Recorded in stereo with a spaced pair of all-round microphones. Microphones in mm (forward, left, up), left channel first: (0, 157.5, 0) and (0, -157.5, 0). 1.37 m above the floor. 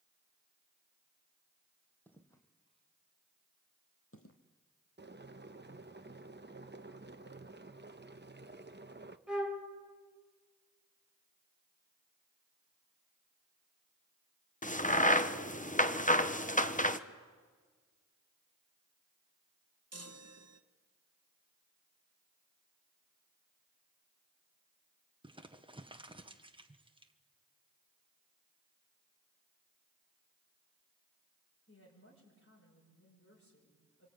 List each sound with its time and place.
2.1 s footsteps: 5° left (ahead or behind), 2.5 m; by 4.4 s 45° left (ahead or behind), 2 m
5.0 s boiling: 35° right (ahead or behind), 0.8 m
9.3 s a flute: 5° right (ahead or behind), 2.5 m
14.6 s a crack: 25° left (ahead or behind), 0.9 m
19.9 s a chime: 50° right (ahead or behind), 1.1 m
25.2 s crumpling: 15° right (ahead or behind), 1.1 m
31.7 s a woman speaking: 45° left (ahead or behind), 6.5 m